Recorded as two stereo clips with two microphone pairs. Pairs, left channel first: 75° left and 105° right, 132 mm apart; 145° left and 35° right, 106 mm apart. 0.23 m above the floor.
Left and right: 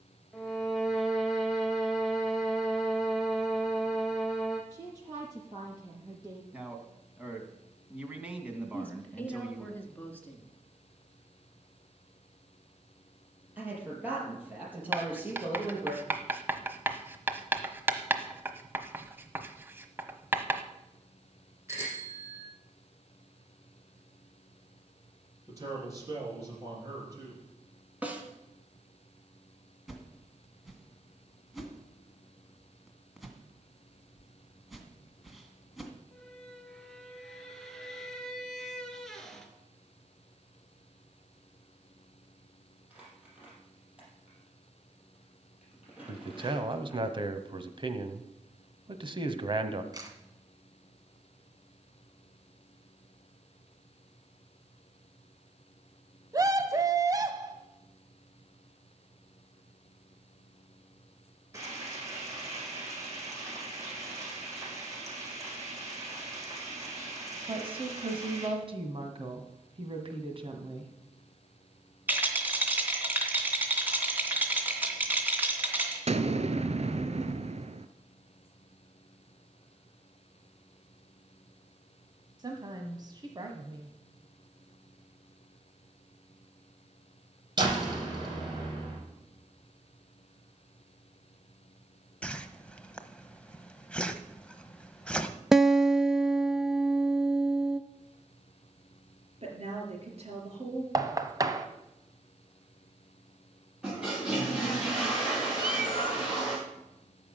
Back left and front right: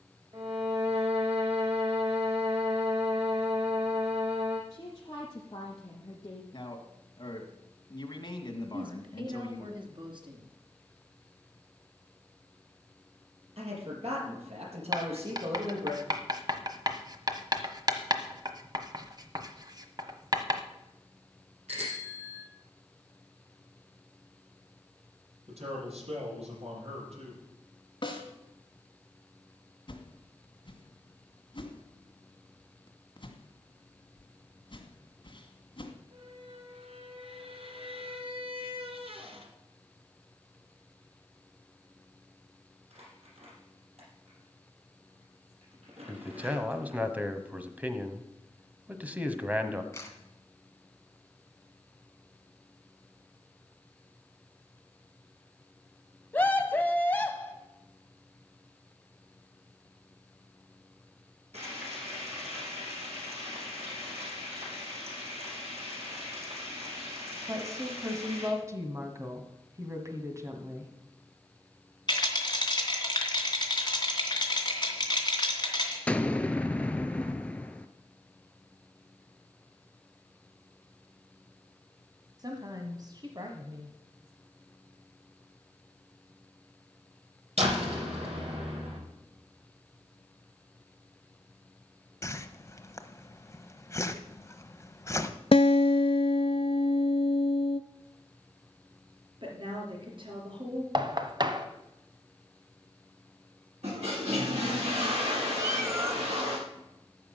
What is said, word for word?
She had tried to find him her day before. Now, or you remained in the barn until you were... for his boasting. I had forgotten the fact until I received a little break. The terrible spell was upon her, too. To tell, I was not there for his opinion, but to see his granddaughter. That sweet person loved you, Marco, he repeated gently. Sometimes she frightened me. But now they could tell the whole...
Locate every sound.
0.3 s a violin: 20° right, 3 m
4.7 s a woman speaking: 160° right, 5 m
6.5 s a man speaking: straight behind, 1.9 m
8.7 s a woman speaking: straight ahead, 2.5 m
13.6 s a man speaking: 25° right, 5 m
14.9 s writing: 40° right, 1.2 m
21.7 s a bicycle bell: 35° right, 6 m
25.5 s a man speaking: 40° right, 6 m
28.0 s a snare drum: straight behind, 2.5 m
29.9 s a whoosh: 170° left, 1.9 m
36.1 s a squeak: 10° right, 2 m
42.9 s crumpling: 25° right, 5.5 m
46.1 s a man speaking: 100° right, 1.2 m
49.9 s a camera shutter: 155° right, 2.0 m
56.3 s a scream: 150° right, 1.3 m
61.5 s frying: 35° right, 8 m
67.5 s a woman speaking: 85° right, 1.8 m
72.1 s a rattle: 175° right, 3 m
76.1 s an explosion: 135° right, 0.8 m
82.4 s a woman speaking: 60° right, 1.3 m
87.6 s a door slam: 50° right, 6.5 m
92.2 s a whoosh: 150° left, 0.9 m
95.5 s a guitar: 170° left, 0.5 m
99.4 s a woman speaking: 70° right, 4.5 m
101.0 s knocking: 55° right, 1.1 m
103.8 s a toilet flushing: 20° right, 6.5 m
105.6 s a cat meowing: 25° left, 1.4 m